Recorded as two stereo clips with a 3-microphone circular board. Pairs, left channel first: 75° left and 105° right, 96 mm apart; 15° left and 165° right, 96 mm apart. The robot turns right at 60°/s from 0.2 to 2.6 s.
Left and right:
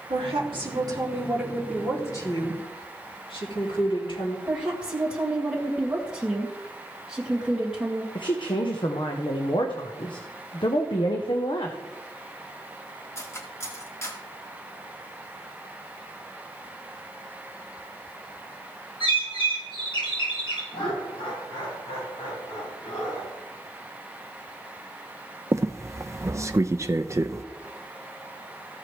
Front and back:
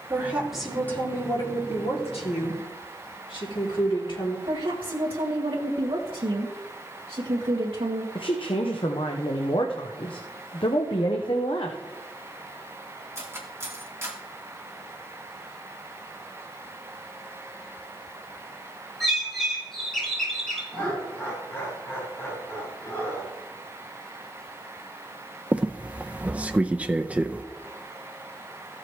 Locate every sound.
0.1 s a woman speaking: 100° right, 3 m; by 4.4 s 45° left, 3 m
4.5 s a woman speaking: 170° left, 2.0 m
8.2 s a woman speaking: 40° left, 1.0 m
13.2 s cutlery clinking: 135° left, 1.9 m
19.0 s a bird: 100° left, 5.5 m
20.7 s laughter: 80° left, 5.5 m
25.5 s a squeak: 105° right, 0.5 m